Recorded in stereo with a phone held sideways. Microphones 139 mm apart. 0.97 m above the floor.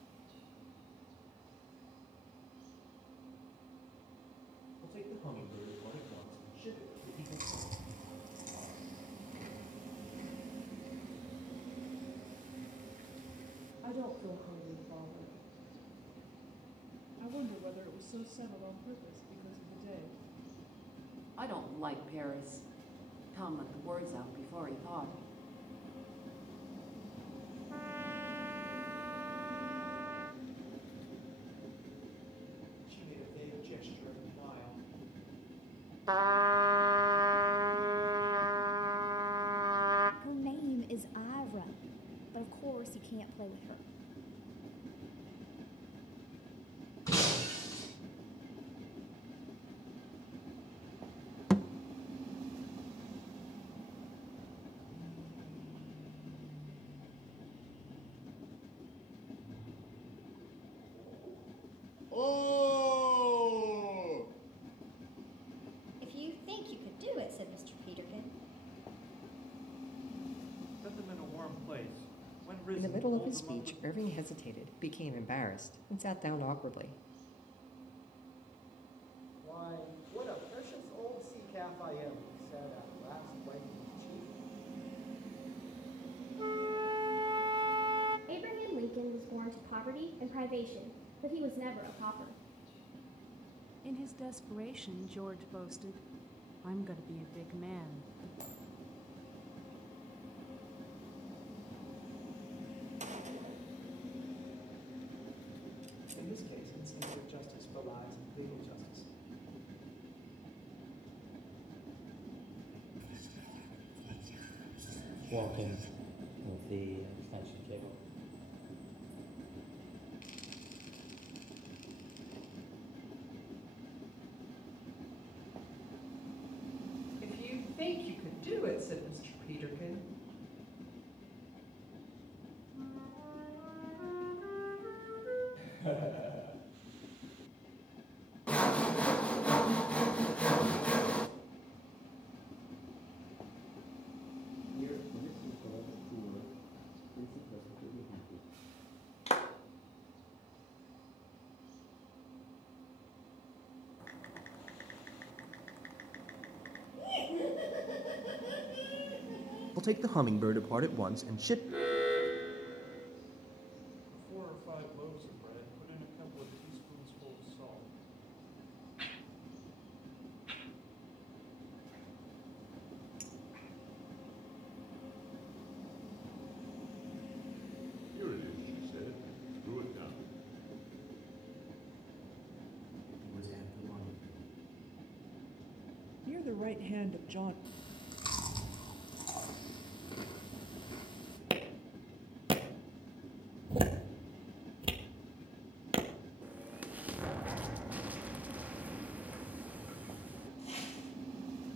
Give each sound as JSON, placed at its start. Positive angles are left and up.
{"t": 4.8, "sound": "a man speaking", "side_deg": 55, "distance_m": 4.0}
{"t": 7.0, "sound": "chewing", "side_deg": -70, "distance_m": 1.9}
{"t": 13.8, "sound": "a woman speaking", "side_deg": -50, "distance_m": 2.5}
{"t": 17.2, "sound": "a woman speaking", "side_deg": -65, "distance_m": 1.4}
{"t": 21.4, "sound": "a woman speaking", "side_deg": -15, "distance_m": 2.0}
{"t": 27.7, "sound": "a trumpet", "side_deg": -15, "distance_m": 0.9}
{"t": 32.9, "sound": "a man speaking", "side_deg": 40, "distance_m": 5.5}
{"t": 36.1, "sound": "a trumpet", "side_deg": -30, "distance_m": 0.7}
{"t": 40.2, "sound": "a woman speaking", "side_deg": 65, "distance_m": 0.6}
{"t": 47.1, "sound": "breaking glass", "side_deg": 25, "distance_m": 6.5}
{"t": 51.5, "sound": "a thud", "side_deg": 5, "distance_m": 0.5}
{"t": 54.9, "sound": "a phone buzzing", "side_deg": 55, "distance_m": 6.0}
{"t": 59.4, "sound": "a splash", "side_deg": 15, "distance_m": 8.5}
{"t": 62.1, "sound": "a shout", "side_deg": 65, "distance_m": 1.2}
{"t": 66.0, "sound": "a woman speaking", "side_deg": -40, "distance_m": 2.5}
{"t": 70.8, "sound": "a man speaking", "side_deg": 15, "distance_m": 2.5}
{"t": 72.8, "sound": "a man speaking", "side_deg": 65, "distance_m": 1.0}
{"t": 79.4, "sound": "a man speaking", "side_deg": 20, "distance_m": 5.0}
{"t": 86.4, "sound": "a flute", "side_deg": -35, "distance_m": 0.6}
{"t": 88.3, "sound": "a woman speaking", "side_deg": -70, "distance_m": 1.5}
{"t": 93.8, "sound": "a woman speaking", "side_deg": -5, "distance_m": 0.7}
{"t": 98.4, "sound": "a dropped coin", "side_deg": 60, "distance_m": 3.5}
{"t": 103.0, "sound": "a gunshot", "side_deg": -55, "distance_m": 1.2}
{"t": 106.2, "sound": "a man speaking", "side_deg": 40, "distance_m": 7.5}
{"t": 113.0, "sound": "whispering", "side_deg": -75, "distance_m": 2.5}
{"t": 114.9, "sound": "footsteps", "side_deg": -50, "distance_m": 1.5}
{"t": 120.2, "sound": "frying", "side_deg": 75, "distance_m": 2.0}
{"t": 127.2, "sound": "a woman speaking", "side_deg": 15, "distance_m": 5.0}
{"t": 132.7, "sound": "a flute", "side_deg": 0, "distance_m": 9.5}
{"t": 135.6, "sound": "laughter", "side_deg": 50, "distance_m": 6.0}
{"t": 138.5, "sound": "sawing", "side_deg": 10, "distance_m": 1.0}
{"t": 144.8, "sound": "a man speaking", "side_deg": 50, "distance_m": 2.5}
{"t": 149.3, "sound": "a clap", "side_deg": 50, "distance_m": 1.4}
{"t": 154.0, "sound": "typing on a keyboard", "side_deg": 15, "distance_m": 1.6}
{"t": 157.0, "sound": "laughter", "side_deg": 55, "distance_m": 2.5}
{"t": 159.8, "sound": "a man speaking", "side_deg": -25, "distance_m": 0.5}
{"t": 161.7, "sound": "an alarm", "side_deg": -10, "distance_m": 5.0}
{"t": 164.1, "sound": "a man speaking", "side_deg": -40, "distance_m": 4.0}
{"t": 169.0, "sound": "a whoosh", "side_deg": -10, "distance_m": 7.5}
{"t": 173.2, "sound": "a clink", "side_deg": -85, "distance_m": 1.6}
{"t": 178.2, "sound": "a man speaking", "side_deg": -30, "distance_m": 3.0}
{"t": 183.2, "sound": "a man speaking", "side_deg": -15, "distance_m": 7.5}
{"t": 186.3, "sound": "a woman speaking", "side_deg": -70, "distance_m": 1.0}
{"t": 187.7, "sound": "chewing", "side_deg": 35, "distance_m": 1.4}
{"t": 191.5, "sound": "a clap", "side_deg": -40, "distance_m": 1.3}
{"t": 196.4, "sound": "an explosion", "side_deg": -10, "distance_m": 1.0}
{"t": 200.6, "sound": "a whoosh", "side_deg": 50, "distance_m": 3.0}